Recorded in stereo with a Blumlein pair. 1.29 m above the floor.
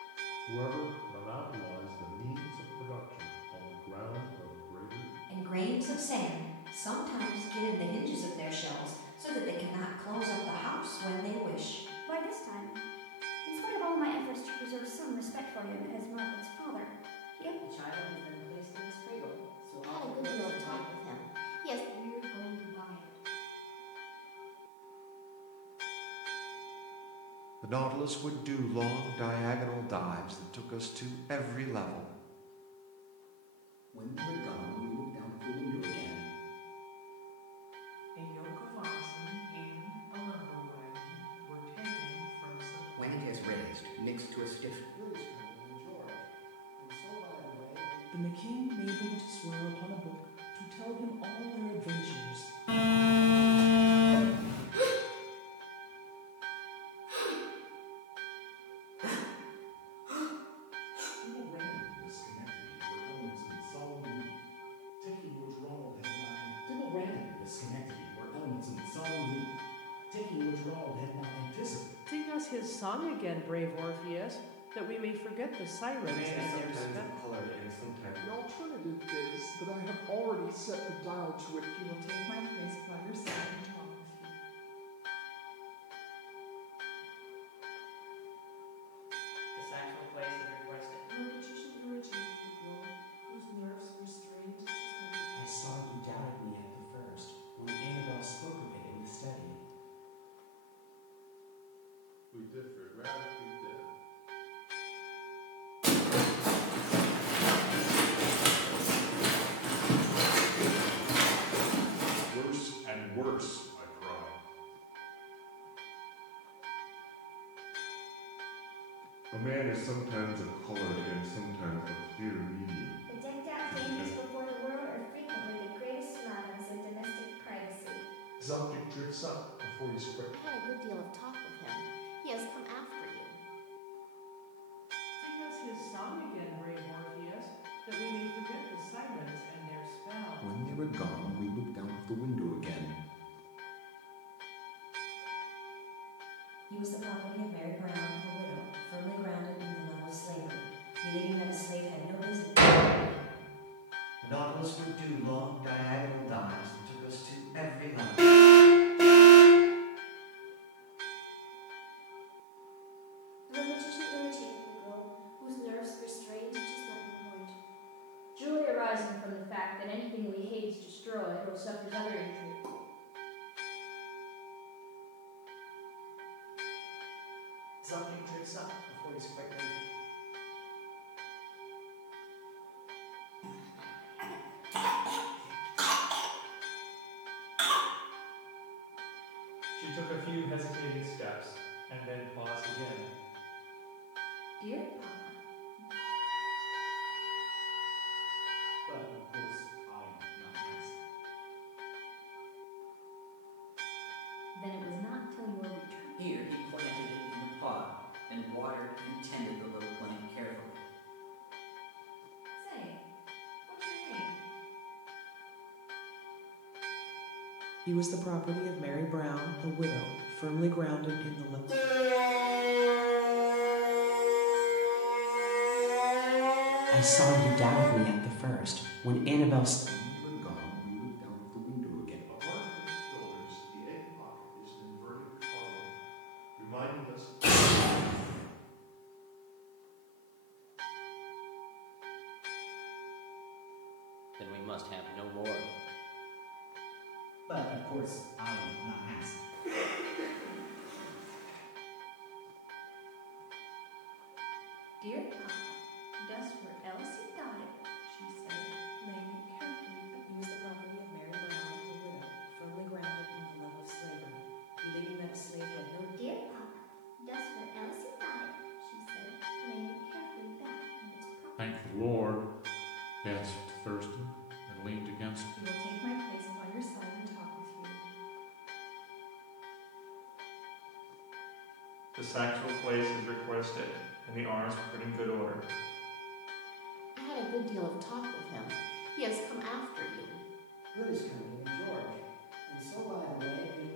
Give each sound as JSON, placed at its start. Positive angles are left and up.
{"t": 0.5, "sound": "a man speaking", "azimuth_deg": -10, "distance_m": 0.8}
{"t": 5.3, "sound": "a woman speaking", "azimuth_deg": 15, "distance_m": 1.8}
{"t": 12.1, "sound": "a woman speaking", "azimuth_deg": -35, "distance_m": 1.0}
{"t": 17.6, "sound": "a man speaking", "azimuth_deg": 55, "distance_m": 0.8}
{"t": 19.8, "sound": "a woman speaking", "azimuth_deg": 25, "distance_m": 1.0}
{"t": 21.9, "sound": "a woman speaking", "azimuth_deg": 55, "distance_m": 1.8}
{"t": 27.6, "sound": "a man speaking", "azimuth_deg": -20, "distance_m": 0.6}
{"t": 33.9, "sound": "a man speaking", "azimuth_deg": 40, "distance_m": 1.4}
{"t": 38.1, "sound": "a woman speaking", "azimuth_deg": -40, "distance_m": 1.3}
{"t": 43.0, "sound": "a man speaking", "azimuth_deg": -70, "distance_m": 0.5}
{"t": 45.0, "sound": "a man speaking", "azimuth_deg": -40, "distance_m": 1.2}
{"t": 48.1, "sound": "a woman speaking", "azimuth_deg": 0, "distance_m": 0.7}
{"t": 52.7, "sound": "a phone buzzing", "azimuth_deg": 50, "distance_m": 1.0}
{"t": 54.7, "sound": "a gasp", "azimuth_deg": -70, "distance_m": 0.8}
{"t": 61.2, "sound": "a man speaking", "azimuth_deg": -65, "distance_m": 2.0}
{"t": 66.7, "sound": "a man speaking", "azimuth_deg": 55, "distance_m": 0.7}
{"t": 72.1, "sound": "a woman speaking", "azimuth_deg": 10, "distance_m": 0.6}
{"t": 76.0, "sound": "a man speaking", "azimuth_deg": -10, "distance_m": 2.0}
{"t": 78.2, "sound": "a woman speaking", "azimuth_deg": -35, "distance_m": 0.5}
{"t": 81.7, "sound": "a woman speaking", "azimuth_deg": 35, "distance_m": 1.2}
{"t": 83.3, "sound": "a gunshot", "azimuth_deg": 5, "distance_m": 0.9}
{"t": 89.6, "sound": "a man speaking", "azimuth_deg": 65, "distance_m": 1.2}
{"t": 91.1, "sound": "a woman speaking", "azimuth_deg": 65, "distance_m": 0.9}
{"t": 95.3, "sound": "a woman speaking", "azimuth_deg": 65, "distance_m": 1.2}
{"t": 102.3, "sound": "a man speaking", "azimuth_deg": 0, "distance_m": 1.1}
{"t": 105.8, "sound": "a rattle", "azimuth_deg": -20, "distance_m": 1.0}
{"t": 112.3, "sound": "a man speaking", "azimuth_deg": -40, "distance_m": 1.0}
{"t": 119.3, "sound": "a man speaking", "azimuth_deg": -5, "distance_m": 0.8}
{"t": 123.1, "sound": "a woman speaking", "azimuth_deg": -45, "distance_m": 2.0}
{"t": 128.4, "sound": "a man speaking", "azimuth_deg": 0, "distance_m": 1.3}
{"t": 130.3, "sound": "a woman speaking", "azimuth_deg": -40, "distance_m": 0.5}
{"t": 135.2, "sound": "a woman speaking", "azimuth_deg": -25, "distance_m": 1.7}
{"t": 140.4, "sound": "a man speaking", "azimuth_deg": 15, "distance_m": 0.8}
{"t": 146.7, "sound": "a woman speaking", "azimuth_deg": 10, "distance_m": 1.9}
{"t": 152.6, "sound": "a door slam", "azimuth_deg": -65, "distance_m": 0.8}
{"t": 154.2, "sound": "a man speaking", "azimuth_deg": 65, "distance_m": 1.2}
{"t": 158.2, "sound": "an alarm", "azimuth_deg": 5, "distance_m": 1.8}
{"t": 163.5, "sound": "a woman speaking", "azimuth_deg": -5, "distance_m": 1.8}
{"t": 168.4, "sound": "a woman speaking", "azimuth_deg": 25, "distance_m": 0.9}
{"t": 172.6, "sound": "a pop", "azimuth_deg": -50, "distance_m": 1.3}
{"t": 177.8, "sound": "a man speaking", "azimuth_deg": -60, "distance_m": 1.3}
{"t": 183.4, "sound": "a cough", "azimuth_deg": -30, "distance_m": 0.8}
{"t": 189.8, "sound": "a man speaking", "azimuth_deg": -45, "distance_m": 2.0}
{"t": 194.6, "sound": "a woman speaking", "azimuth_deg": 10, "distance_m": 0.7}
{"t": 195.9, "sound": "a flute", "azimuth_deg": -45, "distance_m": 2.0}
{"t": 198.9, "sound": "a man speaking", "azimuth_deg": -30, "distance_m": 2.5}
{"t": 204.6, "sound": "a woman speaking", "azimuth_deg": -25, "distance_m": 1.2}
{"t": 206.2, "sound": "a man speaking", "azimuth_deg": -65, "distance_m": 0.8}
{"t": 212.6, "sound": "a woman speaking", "azimuth_deg": -40, "distance_m": 1.5}
{"t": 217.9, "sound": "a woman speaking", "azimuth_deg": -5, "distance_m": 0.6}
{"t": 221.7, "sound": "a shout", "azimuth_deg": 15, "distance_m": 1.6}
{"t": 226.9, "sound": "a woman speaking", "azimuth_deg": 0, "distance_m": 0.9}
{"t": 229.9, "sound": "a man speaking", "azimuth_deg": 15, "distance_m": 1.3}
{"t": 232.3, "sound": "a man speaking", "azimuth_deg": -55, "distance_m": 2.0}
{"t": 237.4, "sound": "an explosion", "azimuth_deg": 55, "distance_m": 1.6}
{"t": 244.4, "sound": "a man speaking", "azimuth_deg": -35, "distance_m": 0.6}
{"t": 247.5, "sound": "a man speaking", "azimuth_deg": 35, "distance_m": 1.7}
{"t": 249.5, "sound": "a cough", "azimuth_deg": -10, "distance_m": 1.8}
{"t": 255.0, "sound": "a woman speaking", "azimuth_deg": -30, "distance_m": 1.1}
{"t": 260.3, "sound": "a woman speaking", "azimuth_deg": 60, "distance_m": 0.7}
{"t": 266.2, "sound": "a woman speaking", "azimuth_deg": -35, "distance_m": 1.6}
{"t": 271.6, "sound": "a man speaking", "azimuth_deg": 20, "distance_m": 0.8}
{"t": 275.6, "sound": "a woman speaking", "azimuth_deg": 20, "distance_m": 1.3}
{"t": 282.2, "sound": "a man speaking", "azimuth_deg": -30, "distance_m": 1.4}
{"t": 287.2, "sound": "a woman speaking", "azimuth_deg": 20, "distance_m": 0.9}
{"t": 290.9, "sound": "a man speaking", "azimuth_deg": -25, "distance_m": 2.0}